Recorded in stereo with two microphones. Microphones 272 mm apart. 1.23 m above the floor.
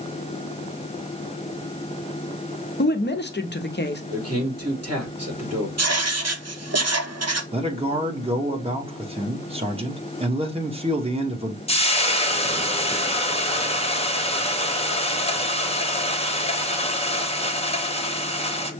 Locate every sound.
2.8 s a woman speaking: 40° left (ahead or behind), 0.6 m
4.1 s a man speaking: 65° right (ahead or behind), 2 m
5.8 s writing: 65° right (ahead or behind), 0.7 m
7.5 s a man speaking: 20° right (ahead or behind), 0.9 m
11.7 s frying: 20° left (ahead or behind), 0.9 m